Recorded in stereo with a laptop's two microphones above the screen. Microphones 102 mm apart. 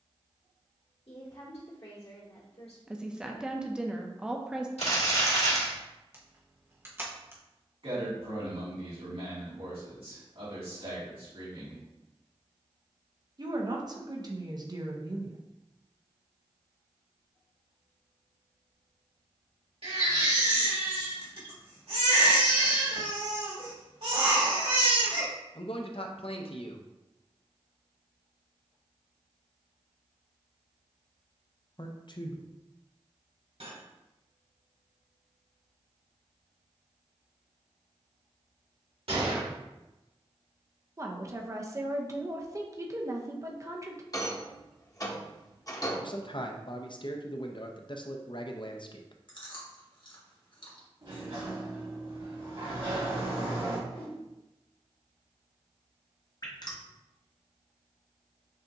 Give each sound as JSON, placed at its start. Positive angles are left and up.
{"t": 1.1, "sound": "a woman speaking", "side_deg": 75, "distance_m": 1.9}
{"t": 2.9, "sound": "a woman speaking", "side_deg": -10, "distance_m": 0.6}
{"t": 4.8, "sound": "crumpling", "side_deg": 75, "distance_m": 1.9}
{"t": 6.1, "sound": "a camera shutter", "side_deg": -25, "distance_m": 0.8}
{"t": 7.8, "sound": "a man speaking", "side_deg": -65, "distance_m": 2.5}
{"t": 13.4, "sound": "a woman speaking", "side_deg": -40, "distance_m": 0.7}
{"t": 19.8, "sound": "a baby crying", "side_deg": -70, "distance_m": 1.7}
{"t": 25.6, "sound": "a man speaking", "side_deg": 65, "distance_m": 0.6}
{"t": 31.8, "sound": "a man speaking", "side_deg": 50, "distance_m": 0.5}
{"t": 33.6, "sound": "cutlery clinking", "side_deg": -80, "distance_m": 1.8}
{"t": 39.1, "sound": "a gunshot", "side_deg": -70, "distance_m": 1.9}
{"t": 41.0, "sound": "a woman speaking", "side_deg": -30, "distance_m": 0.6}
{"t": 44.1, "sound": "a rattle", "side_deg": 35, "distance_m": 0.8}
{"t": 46.0, "sound": "a man speaking", "side_deg": 50, "distance_m": 0.5}
{"t": 49.3, "sound": "chewing", "side_deg": 50, "distance_m": 1.0}
{"t": 51.0, "sound": "a sliding door", "side_deg": -60, "distance_m": 1.6}
{"t": 53.9, "sound": "a whoosh", "side_deg": 70, "distance_m": 1.6}
{"t": 56.4, "sound": "dripping", "side_deg": 40, "distance_m": 0.9}